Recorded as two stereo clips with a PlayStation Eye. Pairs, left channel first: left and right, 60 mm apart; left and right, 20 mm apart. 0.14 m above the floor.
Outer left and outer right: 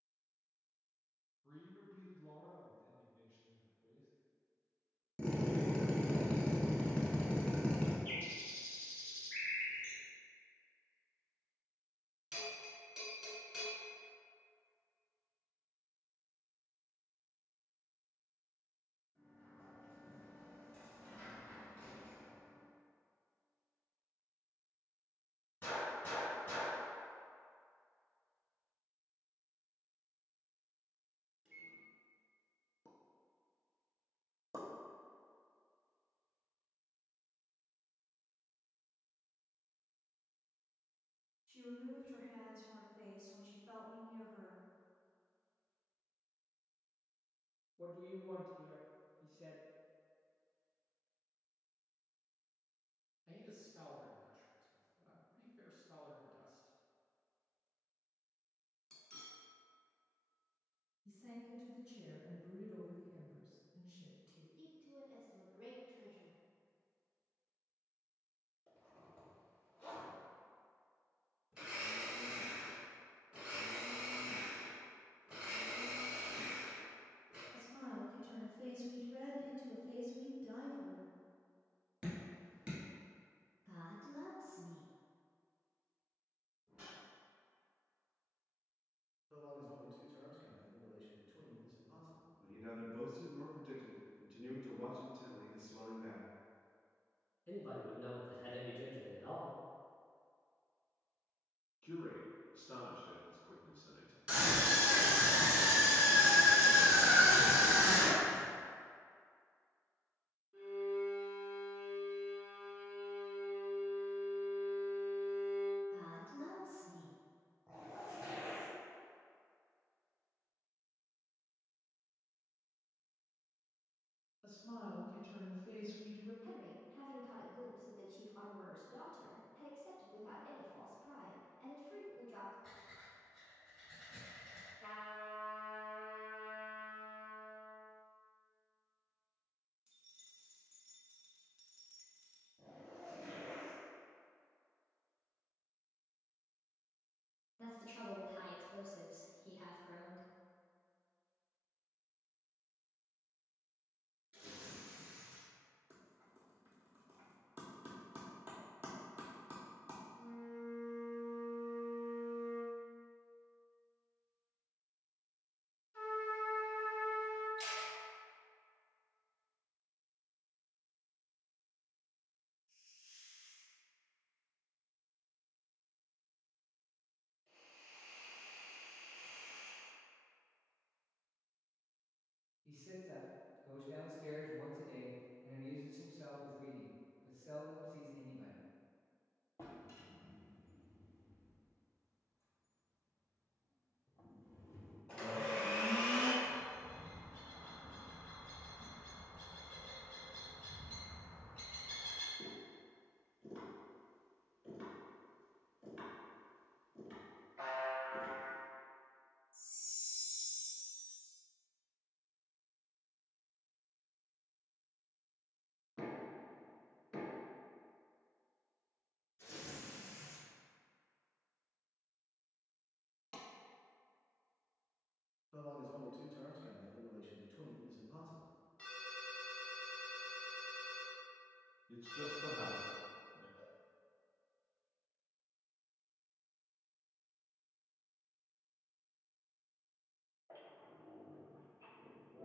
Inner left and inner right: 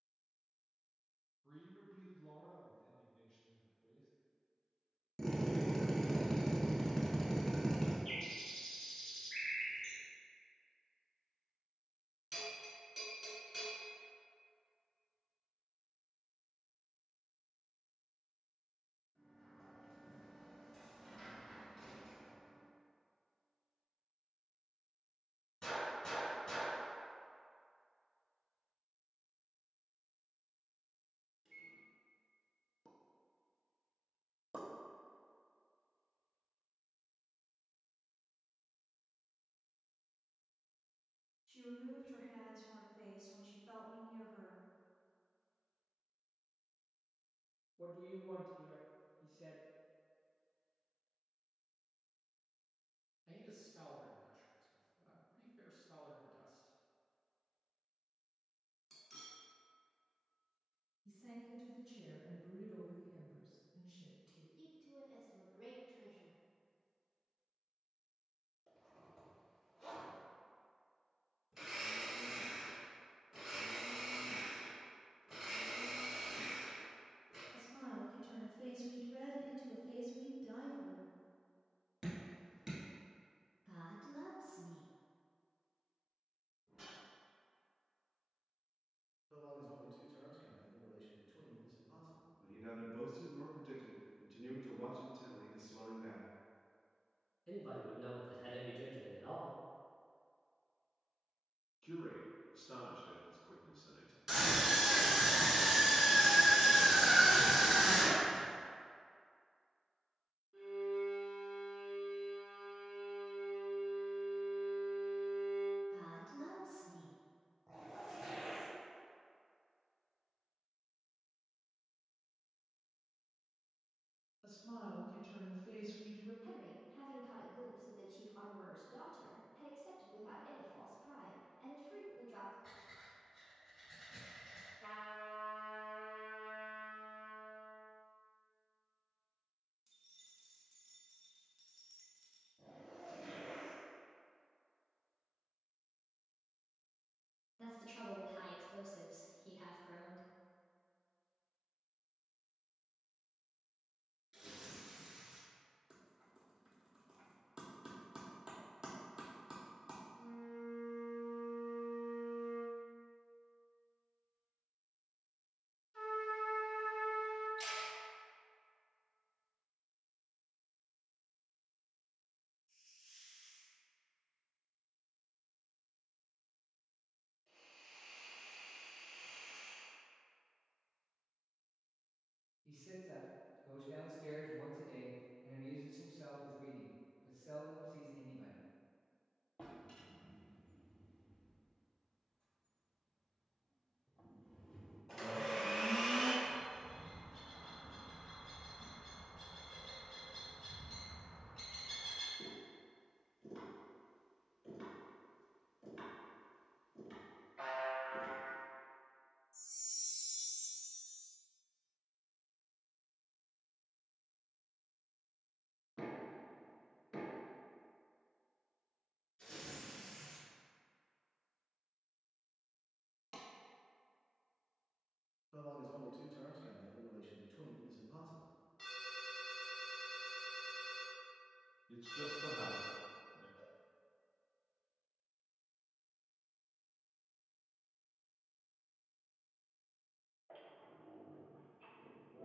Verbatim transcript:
Bree repeated Laura with indignation in her face. She removed her hands from her face when she felt me near her. "What do you want here?" he said. I need a scholar in Bashfordsmith, but I'm a pretty fair scholar in dust. He sank into the chair and brooded over the embers and shivered. Keep to it as to a great treasure. A smile could turn a face weed red into a face weed diver. God loves me. So long as only two terms come in, the relation between them is impossible. Well, he neither boasted nor predicted, continuing to watch intently the swelling bath. Anybody would know if the head agent did it all. Curate, astonished at his quickness and attention. God loves me. A smile could turn a face we'd... Henry, having caught a glimpse of the chief armorer's daughter, had accepted without any false pride, and had frequently dropped That's the trouble with high explosives, he half groaned. He sits up, goes downstairs once a day, and amuses himself with reading, but seldom sees anybody. So long as only two terms come in, the relation between them is impossible. It's just a habit.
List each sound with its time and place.
1.4 s a man speaking: 25° left (ahead or behind), 1.9 m
5.2 s a drill: 20° left (ahead or behind), 0.5 m
8.1 s a bird: 25° left (ahead or behind), 1.8 m
12.3 s a bell: 5° right (ahead or behind), 1.5 m
19.1 s a sliding door: 20° left (ahead or behind), 1.5 m
25.6 s a gunshot: 30° left (ahead or behind), 1.9 m
31.4 s a microwave: 15° right (ahead or behind), 1.2 m
32.9 s a pop: 45° left (ahead or behind), 0.5 m
34.5 s a pop: 70° right (ahead or behind), 1.1 m
41.5 s a woman speaking: 20° right (ahead or behind), 1.4 m
47.8 s a woman speaking: 5° right (ahead or behind), 1.2 m
53.3 s a man speaking: 15° right (ahead or behind), 1.3 m
58.9 s cutlery clinking: 10° left (ahead or behind), 0.6 m
61.0 s a woman speaking: 20° right (ahead or behind), 1.5 m
64.6 s a woman speaking: 20° right (ahead or behind), 1.2 m
68.7 s a zipper: 20° left (ahead or behind), 1.4 m
71.5 s a blender: 15° right (ahead or behind), 1.3 m
77.5 s a woman speaking: 25° right (ahead or behind), 1.5 m
82.0 s dripping: 20° right (ahead or behind), 1.3 m
83.7 s a woman speaking: 40° right (ahead or behind), 1.9 m
86.7 s a whoosh: 15° right (ahead or behind), 1.7 m
89.3 s a man speaking: 10° right (ahead or behind), 1.6 m
92.4 s a man speaking: 10° right (ahead or behind), 1.1 m
97.5 s a man speaking: 30° left (ahead or behind), 1.2 m
101.8 s a man speaking: 25° left (ahead or behind), 1.1 m
104.3 s a scream: 20° right (ahead or behind), 1.3 m
110.5 s a violin: 20° right (ahead or behind), 1.3 m
115.9 s a woman speaking: 30° left (ahead or behind), 1.5 m
117.7 s a zipper: 15° right (ahead or behind), 1.1 m
124.4 s a woman speaking: 25° left (ahead or behind), 1.1 m
126.4 s a woman speaking: 15° left (ahead or behind), 1.5 m
132.6 s breathing: centre (ahead or behind), 1.9 m
134.8 s a trumpet: 15° right (ahead or behind), 0.5 m
139.9 s keys jangling: 15° right (ahead or behind), 0.7 m
142.6 s a zipper: 5° left (ahead or behind), 1.4 m
147.6 s a woman speaking: 20° left (ahead or behind), 1.1 m
154.3 s tearing paper: 25° right (ahead or behind), 0.9 m
155.9 s typing on a keyboard: 35° right (ahead or behind), 0.8 m
160.2 s a flute: 20° left (ahead or behind), 0.9 m
165.9 s a trumpet: 25° left (ahead or behind), 1.7 m
167.6 s a camera shutter: 5° right (ahead or behind), 1.2 m
172.7 s a hiss: 15° left (ahead or behind), 1.5 m
177.5 s a hiss: 10° left (ahead or behind), 1.6 m
182.7 s a man speaking: centre (ahead or behind), 1.4 m
189.6 s a drawer: 55° left (ahead or behind), 1.0 m
195.1 s a blender: 20° left (ahead or behind), 1.2 m
196.4 s a bird: 20° left (ahead or behind), 1.7 m
202.4 s tapping: 15° right (ahead or behind), 1.7 m
207.6 s a buzzer: 60° right (ahead or behind), 1.0 m
209.5 s a chime: 30° left (ahead or behind), 0.5 m
216.0 s knocking: 10° left (ahead or behind), 1.2 m
219.4 s tearing paper: 45° left (ahead or behind), 1.1 m
223.3 s a clap: 10° left (ahead or behind), 0.9 m
225.5 s a man speaking: 20° left (ahead or behind), 1.2 m
228.8 s a ringtone: 20° left (ahead or behind), 1.6 m
231.9 s a man speaking: 40° right (ahead or behind), 1.3 m
233.6 s a cowbell: 30° left (ahead or behind), 0.5 m
240.5 s a squeak: 65° right (ahead or behind), 1.1 m